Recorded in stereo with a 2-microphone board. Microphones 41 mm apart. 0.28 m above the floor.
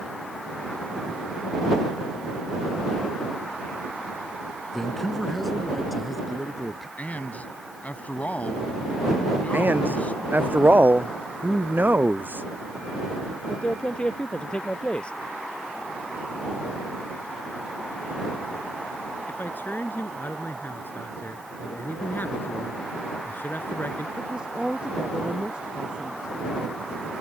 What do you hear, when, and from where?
4.7 s a man speaking: 5° left (ahead or behind); by 6.9 s centre (ahead or behind)
7.0 s a man speaking: 40° left (ahead or behind)
9.5 s a man speaking: 50° right (ahead or behind)
13.5 s a man speaking: 25° left (ahead or behind)
19.3 s a man speaking: 55° left (ahead or behind)
24.2 s a woman speaking: 20° right (ahead or behind)